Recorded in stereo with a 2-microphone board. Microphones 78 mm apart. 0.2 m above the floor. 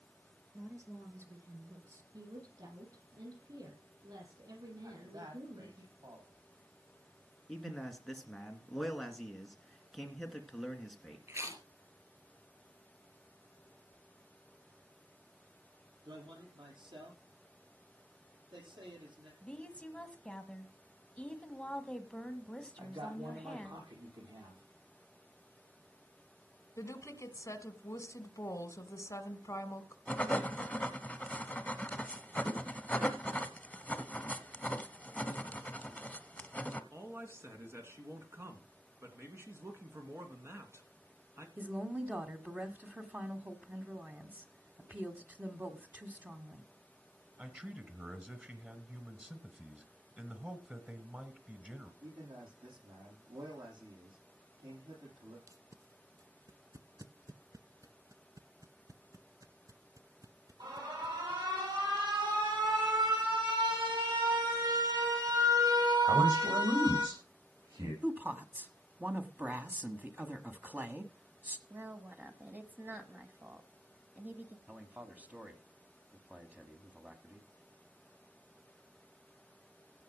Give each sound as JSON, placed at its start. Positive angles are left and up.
{"t": 0.5, "sound": "a woman speaking", "side_deg": -35, "distance_m": 3.5}
{"t": 2.1, "sound": "a woman speaking", "side_deg": -60, "distance_m": 8.0}
{"t": 4.8, "sound": "a man speaking", "side_deg": -65, "distance_m": 8.0}
{"t": 7.5, "sound": "a man speaking", "side_deg": 5, "distance_m": 2.0}
{"t": 11.3, "sound": "chewing", "side_deg": -45, "distance_m": 2.5}
{"t": 16.1, "sound": "a man speaking", "side_deg": -80, "distance_m": 6.5}
{"t": 19.4, "sound": "a woman speaking", "side_deg": 15, "distance_m": 1.1}
{"t": 22.8, "sound": "a man speaking", "side_deg": -80, "distance_m": 6.5}
{"t": 26.8, "sound": "a woman speaking", "side_deg": 40, "distance_m": 1.4}
{"t": 30.1, "sound": "writing", "side_deg": 15, "distance_m": 0.8}
{"t": 36.9, "sound": "a man speaking", "side_deg": -30, "distance_m": 2.5}
{"t": 41.6, "sound": "a woman speaking", "side_deg": -25, "distance_m": 1.4}
{"t": 47.4, "sound": "a man speaking", "side_deg": -25, "distance_m": 1.5}
{"t": 52.0, "sound": "a man speaking", "side_deg": -80, "distance_m": 7.5}
{"t": 55.5, "sound": "tape being pulled", "side_deg": -45, "distance_m": 0.7}
{"t": 60.6, "sound": "an alarm", "side_deg": -75, "distance_m": 8.5}
{"t": 66.0, "sound": "a man speaking", "side_deg": -70, "distance_m": 8.0}
{"t": 68.0, "sound": "a woman speaking", "side_deg": -25, "distance_m": 1.3}
{"t": 71.7, "sound": "a woman speaking", "side_deg": -25, "distance_m": 1.1}
{"t": 74.7, "sound": "a man speaking", "side_deg": -20, "distance_m": 1.5}